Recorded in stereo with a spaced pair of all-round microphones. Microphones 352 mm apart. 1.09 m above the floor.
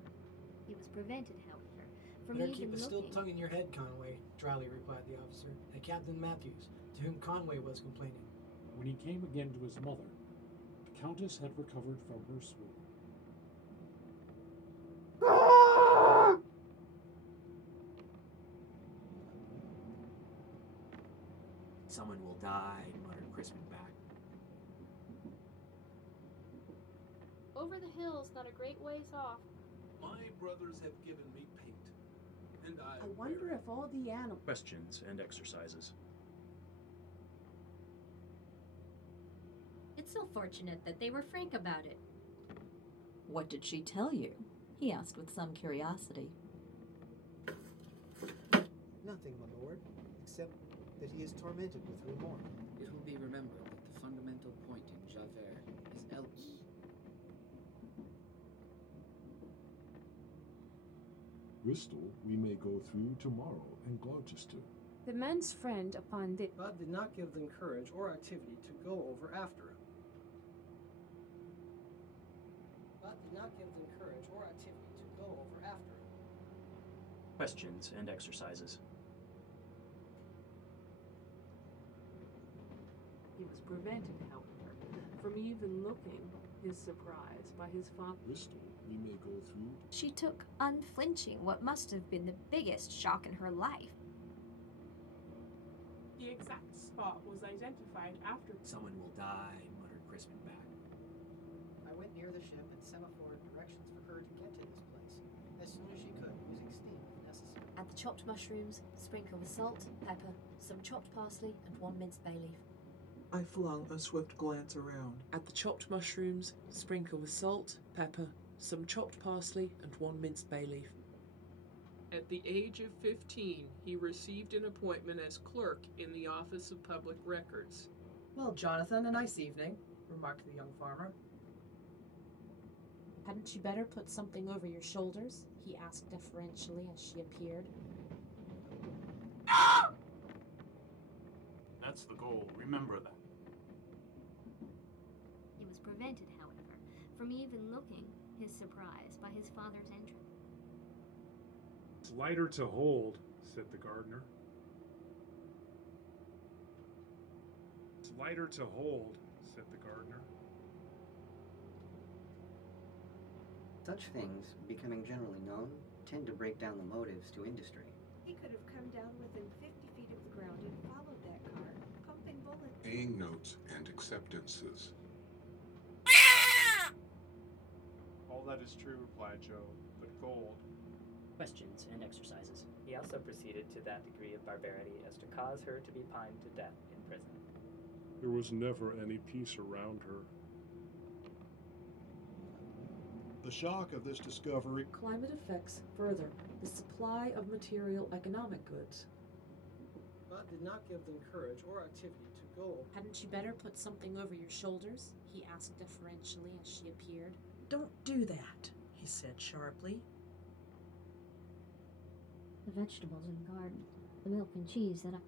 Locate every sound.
0.7 s a woman speaking: 20° left (ahead or behind), 0.7 m
2.3 s a man speaking: 55° left (ahead or behind), 1.5 m
8.7 s a man speaking: 20° left (ahead or behind), 0.6 m
15.2 s a scream: 10° right (ahead or behind), 0.7 m
21.9 s a man speaking: 10° left (ahead or behind), 1.7 m
27.6 s a woman speaking: 15° left (ahead or behind), 0.7 m
30.0 s a man speaking: 40° left (ahead or behind), 1.6 m
33.0 s a woman speaking: 10° left (ahead or behind), 0.7 m
34.5 s a man speaking: 30° left (ahead or behind), 0.6 m
40.0 s a woman speaking: 35° left (ahead or behind), 1.0 m
43.3 s a woman speaking: 15° left (ahead or behind), 0.7 m
47.5 s a drawer: 40° right (ahead or behind), 0.7 m
49.0 s a man speaking: 10° right (ahead or behind), 0.8 m
52.8 s a man speaking: 35° right (ahead or behind), 0.7 m
56.4 s whispering: 70° right (ahead or behind), 1.1 m
61.6 s a man speaking: 70° left (ahead or behind), 0.5 m
65.1 s a woman speaking: 10° right (ahead or behind), 0.6 m
66.6 s a man speaking: 5° left (ahead or behind), 1.7 m
73.0 s a man speaking: 25° left (ahead or behind), 1.7 m
77.4 s a man speaking: 10° left (ahead or behind), 1.8 m
83.4 s a woman speaking: 10° left (ahead or behind), 1.2 m
88.2 s a man speaking: 45° left (ahead or behind), 0.5 m
89.9 s a woman speaking: 70° left (ahead or behind), 0.5 m
96.2 s a woman speaking: 35° left (ahead or behind), 1.2 m
98.6 s a man speaking: 25° right (ahead or behind), 0.7 m
101.8 s a man speaking: 45° left (ahead or behind), 1.4 m
107.8 s a woman speaking: 40° left (ahead or behind), 1.1 m
113.3 s a woman speaking: 45° left (ahead or behind), 1.2 m
115.3 s a woman speaking: 35° right (ahead or behind), 0.6 m
122.1 s a woman speaking: 45° right (ahead or behind), 0.6 m
128.4 s a woman speaking: 40° left (ahead or behind), 1.1 m
133.2 s a woman speaking: 10° left (ahead or behind), 0.5 m
139.5 s a scream: 60° right (ahead or behind), 0.7 m
141.8 s a man speaking: 75° right (ahead or behind), 0.8 m
145.6 s a woman speaking: 55° left (ahead or behind), 0.5 m
152.0 s a man speaking: 35° right (ahead or behind), 0.5 m
158.0 s a man speaking: 35° right (ahead or behind), 0.5 m
163.8 s a man speaking: 35° left (ahead or behind), 1.3 m
168.2 s a woman speaking: 45° left (ahead or behind), 1.2 m
172.8 s a man speaking: 20° left (ahead or behind), 1.4 m
176.1 s a baby crying: centre (ahead or behind), 0.6 m
178.3 s a man speaking: 15° left (ahead or behind), 1.7 m
181.4 s a man speaking: 20° right (ahead or behind), 0.6 m
182.9 s a man speaking: 20° left (ahead or behind), 1.4 m
188.2 s a man speaking: 25° right (ahead or behind), 0.5 m
193.4 s a man speaking: 20° left (ahead or behind), 0.5 m
194.9 s a woman speaking: 35° right (ahead or behind), 0.8 m
200.3 s a man speaking: 40° left (ahead or behind), 1.2 m
202.9 s a woman speaking: 30° right (ahead or behind), 0.7 m
207.7 s a woman speaking: 45° left (ahead or behind), 0.7 m
212.7 s a woman speaking: 15° left (ahead or behind), 0.5 m